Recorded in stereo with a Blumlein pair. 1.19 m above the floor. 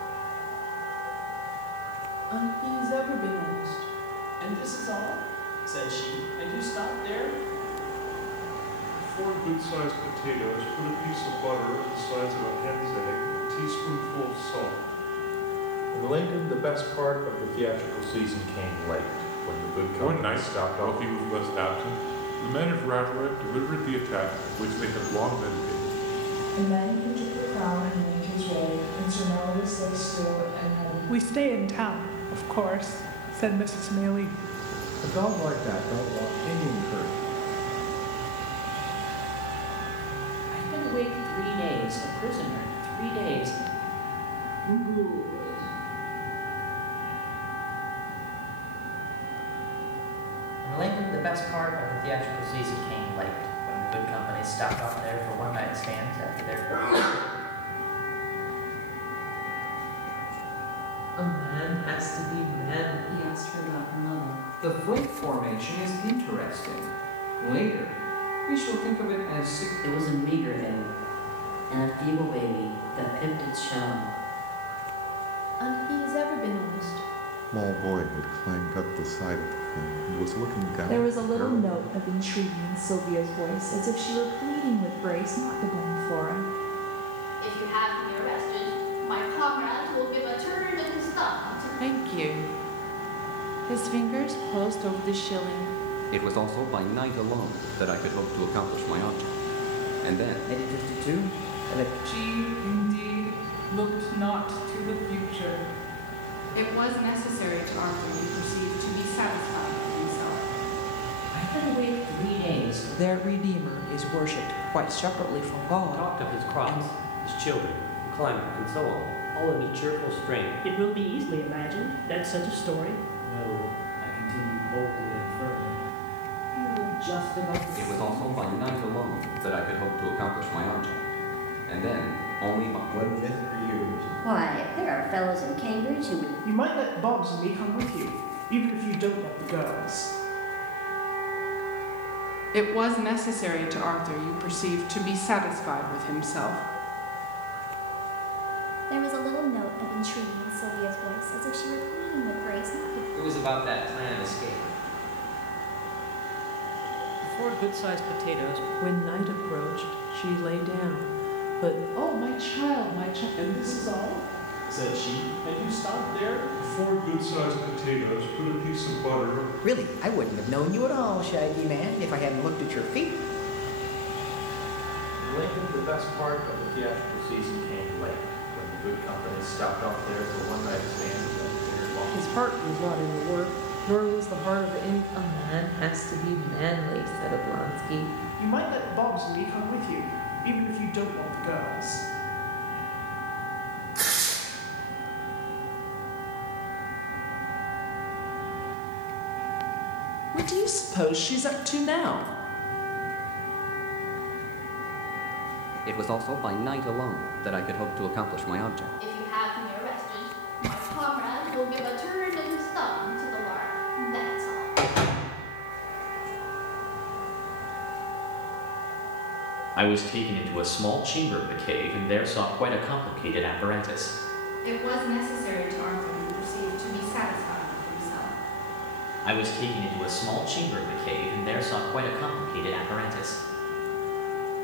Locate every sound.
2.3 s a woman speaking: 45° left, 1.8 m
4.4 s a man speaking: 35° left, 3 m
9.0 s a man speaking: 35° left, 2.5 m
15.9 s a man speaking: 20° left, 3 m
20.0 s a man speaking: 15° right, 1.3 m
26.6 s a woman speaking: 30° left, 2.5 m
31.1 s a woman speaking: 20° right, 0.8 m
35.0 s a man speaking: straight ahead, 0.9 m
40.5 s a man speaking: 10° right, 1.8 m
44.6 s a woman speaking: 60° right, 0.7 m
50.6 s a man speaking: 5° left, 2.5 m
56.7 s a sneeze: 65° left, 2 m
61.2 s a woman speaking: 35° left, 2 m
63.1 s a woman speaking: 55° left, 2.5 m
64.6 s a man speaking: 40° left, 3 m
69.8 s a man speaking: 30° left, 2.5 m
75.6 s a woman speaking: 40° left, 1.1 m
77.5 s a man speaking: 5° right, 0.7 m
80.9 s a woman speaking: 20° right, 0.6 m
87.4 s a woman speaking: 60° left, 2 m
91.8 s a woman speaking: 15° right, 0.8 m
96.1 s a man speaking: 55° right, 0.5 m
100.5 s a man speaking: 40° left, 0.6 m
102.0 s a woman speaking: straight ahead, 2.5 m
106.5 s a woman speaking: 65° left, 1.0 m
111.3 s a man speaking: 65° left, 3 m
113.0 s a woman speaking: 45° left, 0.7 m
115.8 s a man speaking: 45° left, 1.2 m
120.6 s a man speaking: 20° right, 1.1 m
123.2 s a man speaking: 10° left, 1.9 m
127.8 s a man speaking: 5° right, 2 m
132.9 s a man speaking: 35° left, 3 m
134.2 s a woman speaking: 5° right, 1.7 m
136.4 s a woman speaking: 35° right, 1.1 m
142.5 s a woman speaking: 15° left, 1.2 m
148.9 s a woman speaking: 50° right, 0.6 m
153.2 s a man speaking: 10° right, 1.8 m
157.2 s a man speaking: 45° right, 0.6 m
158.8 s a woman speaking: 20° left, 0.9 m
161.9 s a woman speaking: 10° right, 1.0 m
163.4 s a man speaking: 25° left, 1.5 m
166.6 s a man speaking: 50° left, 3.5 m
169.6 s a man speaking: 40° left, 0.7 m
175.2 s a man speaking: 40° left, 3 m
182.1 s a woman speaking: 20° right, 0.8 m
185.1 s a woman speaking: 40° right, 1.0 m
188.4 s a woman speaking: 60° left, 0.8 m
193.9 s tearing paper: 30° right, 1.6 m
200.3 s a woman speaking: 30° left, 0.8 m
205.9 s a man speaking: 10° right, 0.6 m
209.0 s a woman speaking: 30° left, 1.6 m
214.8 s a door slam: 55° left, 1.8 m
219.8 s a man speaking: 40° left, 1.4 m
224.6 s a woman speaking: 60° left, 2.5 m
229.2 s a man speaking: 35° left, 1.1 m